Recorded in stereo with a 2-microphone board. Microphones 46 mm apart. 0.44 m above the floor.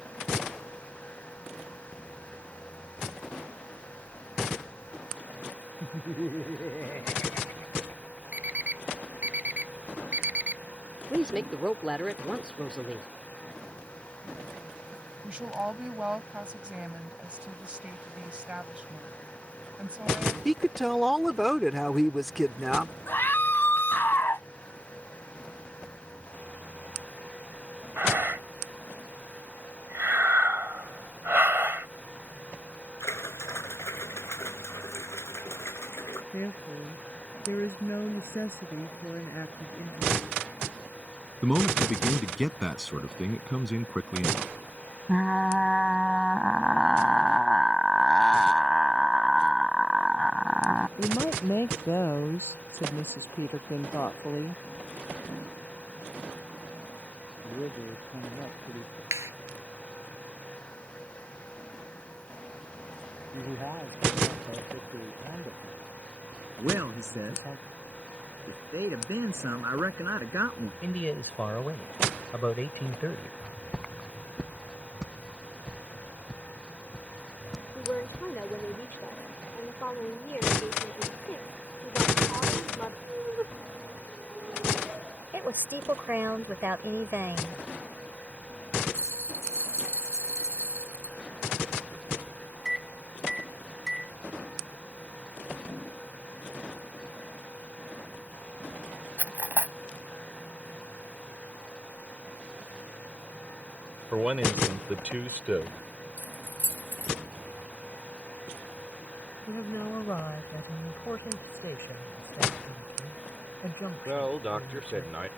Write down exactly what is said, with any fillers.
Please make the rope ladder at once, Rosalie. You shall all be well cross-examined as to the state of the establishment. And so I... He could tell all about it, how he was kidnapped. Therefore, there is no necessity for an active injury. The moment you begin to get that sort of thing, it comes in quickly enough. We might make those, said Missus Peterkin thoughtfully. The river is coming up pretty quick. He has Well, he says, if they'd have been some, I reckon I'd have got one. India is far away, about eighteen thirty. We were in China when they reached us, and the following year, in eighteen eighty-six, we bought all mud. It was steeple-crowned without any vane. For one instant, the two stood. We have now arrived at an important station. A junction. Well, Doctor said night.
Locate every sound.
5.8 s laughter: 45° left (ahead or behind)
8.3 s an alarm clock: 35° right (ahead or behind)
11.1 s a woman speaking: 20° right (ahead or behind)
15.2 s a woman speaking: 25° right (ahead or behind)
20.4 s a woman speaking: centre (ahead or behind)
23.1 s a scream: 45° left (ahead or behind)
28.0 s breathing: 50° right (ahead or behind)
33.0 s a splash: 75° left (ahead or behind)
36.3 s a woman speaking: 60° left (ahead or behind)
41.4 s a man speaking: 10° right (ahead or behind)
45.1 s frying: centre (ahead or behind)
51.0 s a woman speaking: 50° left (ahead or behind)
57.4 s a man speaking: 60° left (ahead or behind)
59.1 s a clap: 70° right (ahead or behind)
63.3 s a man speaking: 45° right (ahead or behind)
66.6 s a man speaking: 70° right (ahead or behind)
70.8 s a man speaking: 30° left (ahead or behind)
73.4 s footsteps: 25° left (ahead or behind); by 78.8 s centre (ahead or behind)
77.8 s a woman speaking: 40° left (ahead or behind)
83.0 s laughter: 35° right (ahead or behind)
85.3 s a woman speaking: 50° right (ahead or behind)
88.9 s a bell: 60° left (ahead or behind)
92.7 s a microwave: centre (ahead or behind)
99.2 s cutlery clinking: 40° right (ahead or behind)
104.1 s a man speaking: 30° right (ahead or behind)
106.2 s keys jangling: 50° right (ahead or behind)
109.5 s a woman speaking: 60° left (ahead or behind)
114.0 s a man speaking: 30° right (ahead or behind)